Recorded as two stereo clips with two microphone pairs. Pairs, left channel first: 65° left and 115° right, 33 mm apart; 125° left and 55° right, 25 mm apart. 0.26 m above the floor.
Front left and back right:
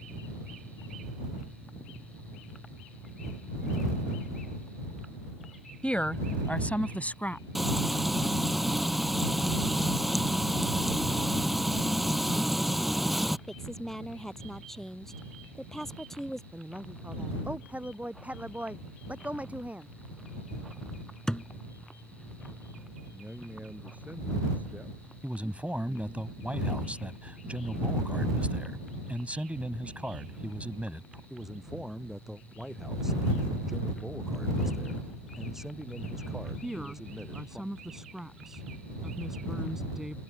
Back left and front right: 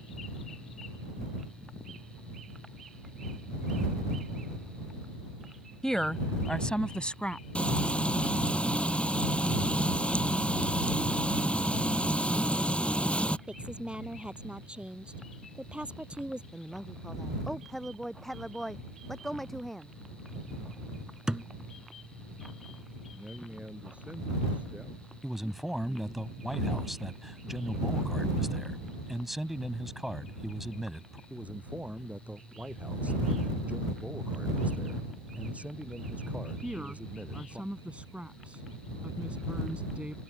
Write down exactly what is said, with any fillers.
Here are some of the scraps. Fix's manner had not changed, but Passepartout was... Then the monkey called out, "Oh, peddler boy, peddler boy, let go my two hands." The young man descended the steps. He was informed at the White House that General Beauregard was there, and sending in his card, he was admitted. He was informed at the White House that General Beauregard was there, and sending in his card, Here he was admitted. Are some of the scraps of Miss Burns' day.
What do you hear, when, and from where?
5.8 s a woman speaking: 65° left; by 7.5 s 90° left
7.5 s frying: 155° left
13.5 s a woman speaking: 15° right
16.5 s a woman speaking: 160° right
21.3 s a thud: 5° right
23.1 s a man speaking: 80° right
25.2 s a man speaking: 135° right
31.3 s a man speaking: 35° right
36.6 s a woman speaking: 40° right